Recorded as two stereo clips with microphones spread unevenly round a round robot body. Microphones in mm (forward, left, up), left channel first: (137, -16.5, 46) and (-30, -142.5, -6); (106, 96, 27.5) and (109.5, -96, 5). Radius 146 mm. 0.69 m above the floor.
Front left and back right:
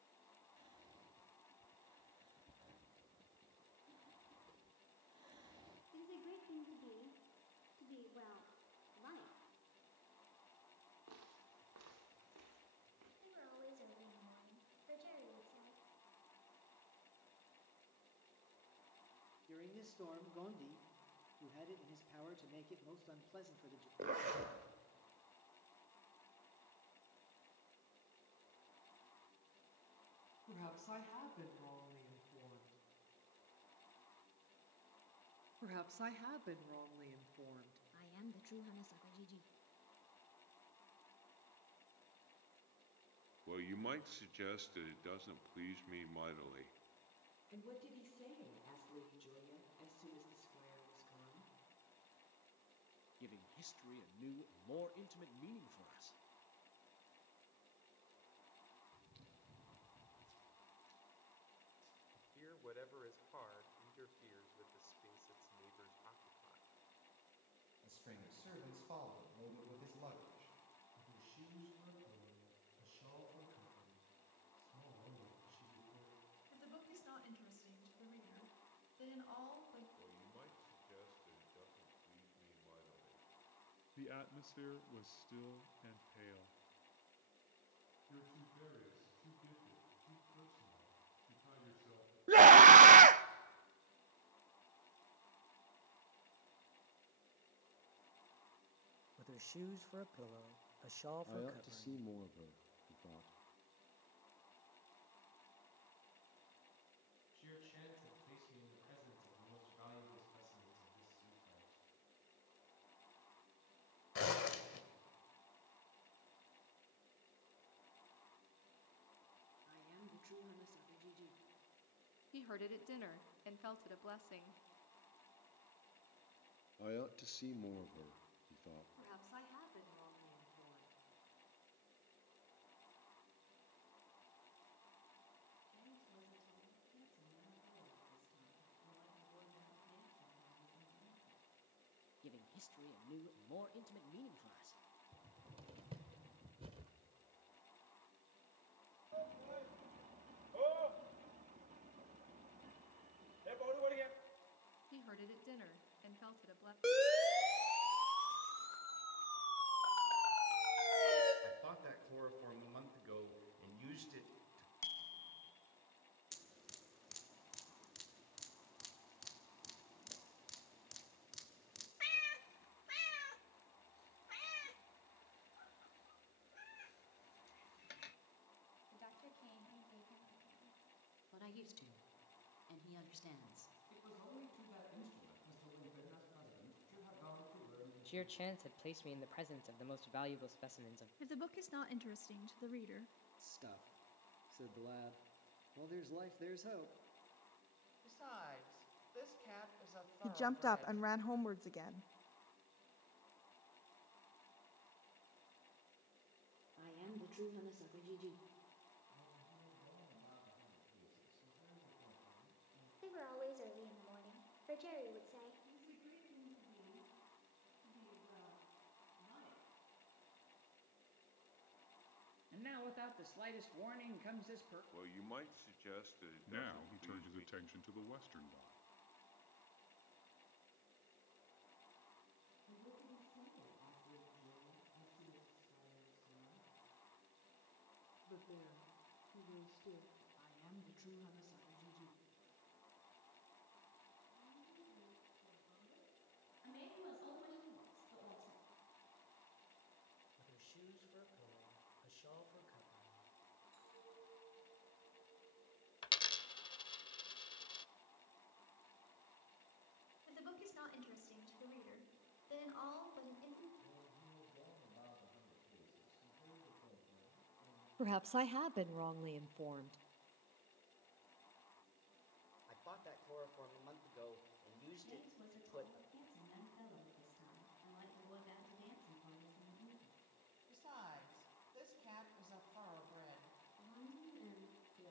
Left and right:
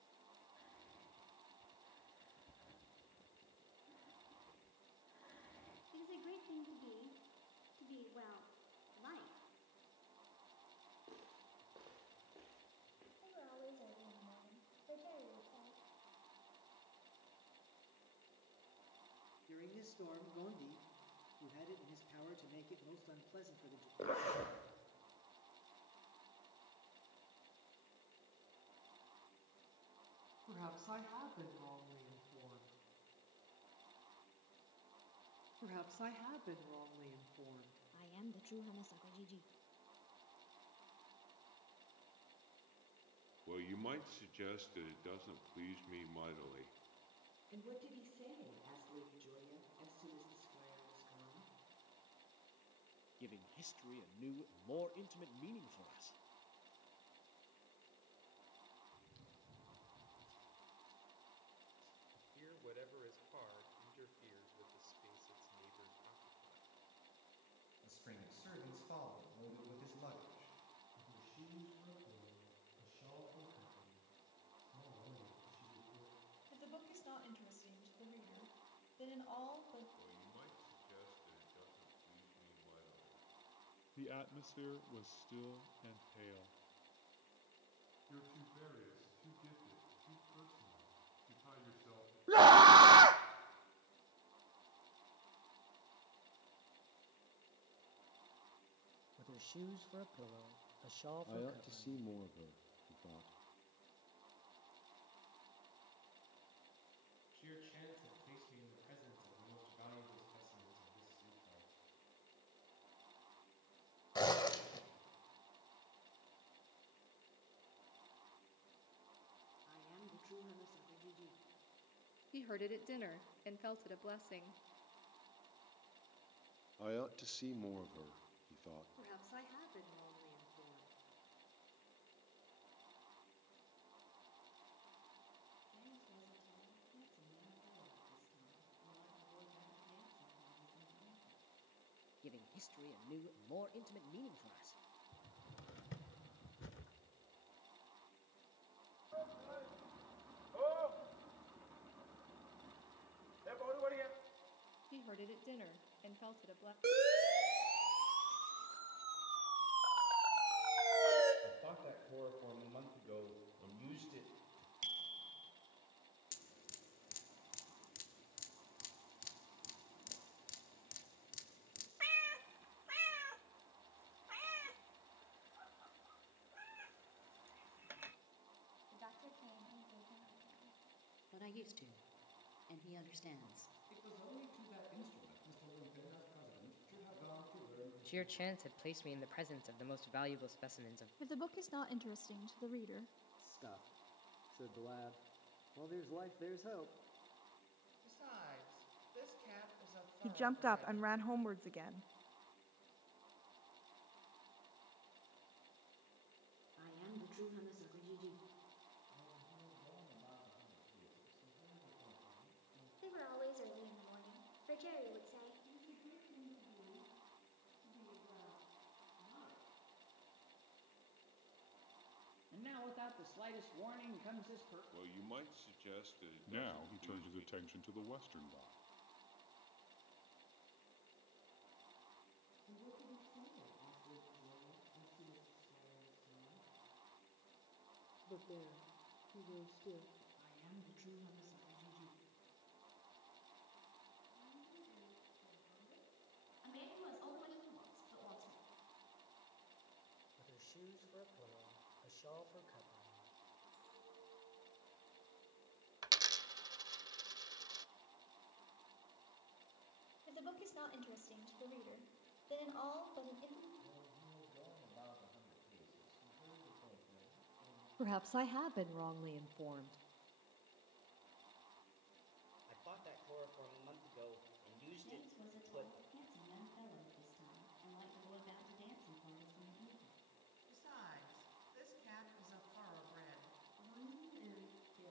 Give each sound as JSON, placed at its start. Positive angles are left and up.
{"t": 0.6, "sound": "whispering", "azimuth_deg": 175, "distance_m": 0.6}
{"t": 5.9, "sound": "a woman speaking", "azimuth_deg": 90, "distance_m": 2.0}
{"t": 11.1, "sound": "footsteps", "azimuth_deg": -160, "distance_m": 1.8}
{"t": 13.2, "sound": "a woman speaking", "azimuth_deg": 165, "distance_m": 3.5}
{"t": 19.5, "sound": "a man speaking", "azimuth_deg": 135, "distance_m": 1.8}
{"t": 24.0, "sound": "a zipper", "azimuth_deg": 160, "distance_m": 2.0}
{"t": 30.5, "sound": "a woman speaking", "azimuth_deg": -20, "distance_m": 6.5}
{"t": 35.6, "sound": "a woman speaking", "azimuth_deg": -135, "distance_m": 1.2}
{"t": 37.9, "sound": "a woman speaking", "azimuth_deg": 50, "distance_m": 1.0}
{"t": 43.5, "sound": "a man speaking", "azimuth_deg": -135, "distance_m": 1.1}
{"t": 47.5, "sound": "a woman speaking", "azimuth_deg": -25, "distance_m": 9.0}
{"t": 53.2, "sound": "a man speaking", "azimuth_deg": 60, "distance_m": 0.7}
{"t": 58.9, "sound": "chewing", "azimuth_deg": -110, "distance_m": 5.0}
{"t": 62.4, "sound": "a man speaking", "azimuth_deg": -45, "distance_m": 2.5}
{"t": 67.8, "sound": "a man speaking", "azimuth_deg": 150, "distance_m": 4.5}
{"t": 71.0, "sound": "a man speaking", "azimuth_deg": -165, "distance_m": 6.5}
{"t": 76.5, "sound": "a woman speaking", "azimuth_deg": 35, "distance_m": 4.5}
{"t": 80.0, "sound": "a man speaking", "azimuth_deg": 130, "distance_m": 3.0}
{"t": 84.0, "sound": "a man speaking", "azimuth_deg": 65, "distance_m": 0.7}
{"t": 88.1, "sound": "a man speaking", "azimuth_deg": 5, "distance_m": 6.0}
{"t": 92.3, "sound": "a scream", "azimuth_deg": -145, "distance_m": 0.6}
{"t": 99.2, "sound": "a man speaking", "azimuth_deg": -115, "distance_m": 0.6}
{"t": 101.3, "sound": "a man speaking", "azimuth_deg": 115, "distance_m": 0.7}
{"t": 107.3, "sound": "a man speaking", "azimuth_deg": 45, "distance_m": 6.0}
{"t": 114.2, "sound": "a zipper", "azimuth_deg": 20, "distance_m": 2.5}
{"t": 119.7, "sound": "a woman speaking", "azimuth_deg": -175, "distance_m": 2.0}
{"t": 122.3, "sound": "a woman speaking", "azimuth_deg": 45, "distance_m": 1.1}
{"t": 126.8, "sound": "a man speaking", "azimuth_deg": -5, "distance_m": 1.1}
{"t": 129.0, "sound": "a woman speaking", "azimuth_deg": 55, "distance_m": 2.5}
{"t": 135.7, "sound": "a woman speaking", "azimuth_deg": 35, "distance_m": 6.5}
{"t": 142.2, "sound": "a man speaking", "azimuth_deg": 70, "distance_m": 0.8}
{"t": 145.1, "sound": "a cupboard door", "azimuth_deg": 145, "distance_m": 0.9}
{"t": 149.1, "sound": "a shout", "azimuth_deg": -160, "distance_m": 1.6}
{"t": 154.9, "sound": "a woman speaking", "azimuth_deg": 40, "distance_m": 1.5}
{"t": 156.8, "sound": "a siren", "azimuth_deg": -60, "distance_m": 4.5}
{"t": 161.4, "sound": "a man speaking", "azimuth_deg": -155, "distance_m": 3.5}
{"t": 164.8, "sound": "a bicycle bell", "azimuth_deg": -40, "distance_m": 4.0}
{"t": 166.3, "sound": "dripping", "azimuth_deg": 135, "distance_m": 1.2}
{"t": 172.0, "sound": "a cat meowing", "azimuth_deg": -10, "distance_m": 0.7}
{"t": 178.9, "sound": "a woman speaking", "azimuth_deg": -15, "distance_m": 4.0}
{"t": 181.3, "sound": "a woman speaking", "azimuth_deg": 45, "distance_m": 2.0}
{"t": 183.9, "sound": "a man speaking", "azimuth_deg": 55, "distance_m": 7.0}
{"t": 188.1, "sound": "a man speaking", "azimuth_deg": 105, "distance_m": 0.6}
{"t": 191.2, "sound": "a woman speaking", "azimuth_deg": 25, "distance_m": 0.7}
{"t": 193.4, "sound": "a man speaking", "azimuth_deg": 175, "distance_m": 1.0}
{"t": 198.0, "sound": "a woman speaking", "azimuth_deg": -50, "distance_m": 5.0}
{"t": 200.2, "sound": "a woman speaking", "azimuth_deg": -50, "distance_m": 0.5}
{"t": 206.8, "sound": "a woman speaking", "azimuth_deg": -95, "distance_m": 2.0}
{"t": 209.1, "sound": "a man speaking", "azimuth_deg": -175, "distance_m": 4.5}
{"t": 213.0, "sound": "a woman speaking", "azimuth_deg": 135, "distance_m": 2.5}
{"t": 215.7, "sound": "a woman speaking", "azimuth_deg": 160, "distance_m": 8.5}
{"t": 222.5, "sound": "a man speaking", "azimuth_deg": -140, "distance_m": 1.3}
{"t": 224.9, "sound": "a man speaking", "azimuth_deg": -50, "distance_m": 1.4}
{"t": 226.5, "sound": "a man speaking", "azimuth_deg": 40, "distance_m": 0.9}
{"t": 232.7, "sound": "a woman speaking", "azimuth_deg": 35, "distance_m": 6.5}
{"t": 238.3, "sound": "a woman speaking", "azimuth_deg": 30, "distance_m": 1.8}
{"t": 240.4, "sound": "a woman speaking", "azimuth_deg": -35, "distance_m": 7.0}
{"t": 244.3, "sound": "a woman speaking", "azimuth_deg": 60, "distance_m": 6.0}
{"t": 246.6, "sound": "a woman speaking", "azimuth_deg": 100, "distance_m": 6.0}
{"t": 250.4, "sound": "a man speaking", "azimuth_deg": 20, "distance_m": 3.0}
{"t": 253.7, "sound": "a clink", "azimuth_deg": -155, "distance_m": 8.5}
{"t": 256.0, "sound": "a dropped coin", "azimuth_deg": -15, "distance_m": 0.6}
{"t": 260.3, "sound": "a woman speaking", "azimuth_deg": 30, "distance_m": 3.5}
{"t": 263.8, "sound": "a man speaking", "azimuth_deg": 0, "distance_m": 5.5}
{"t": 268.0, "sound": "a woman speaking", "azimuth_deg": -130, "distance_m": 0.6}
{"t": 272.7, "sound": "a man speaking", "azimuth_deg": -40, "distance_m": 3.5}
{"t": 275.0, "sound": "a woman speaking", "azimuth_deg": 35, "distance_m": 7.0}
{"t": 280.7, "sound": "a woman speaking", "azimuth_deg": -75, "distance_m": 5.5}
{"t": 283.8, "sound": "a woman speaking", "azimuth_deg": -30, "distance_m": 6.5}